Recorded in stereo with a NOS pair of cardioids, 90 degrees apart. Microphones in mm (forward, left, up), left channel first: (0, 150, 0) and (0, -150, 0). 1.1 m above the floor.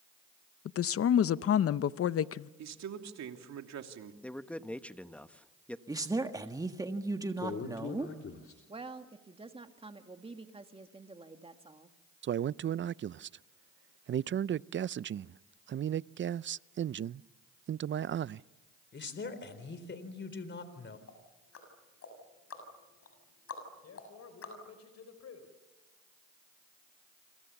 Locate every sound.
0.7 s a woman speaking: 50° left, 0.7 m
2.6 s a man speaking: 65° right, 3 m
4.2 s a man speaking: 5° left, 1.3 m
5.9 s a man speaking: 10° right, 1.6 m
7.4 s a man speaking: 45° left, 3.5 m
8.7 s a woman speaking: 20° right, 2.5 m
12.2 s a man speaking: 40° right, 0.5 m
18.9 s a man speaking: 40° left, 4 m
21.1 s ticking: 50° left, 6.5 m
23.8 s a man speaking: 60° left, 4.5 m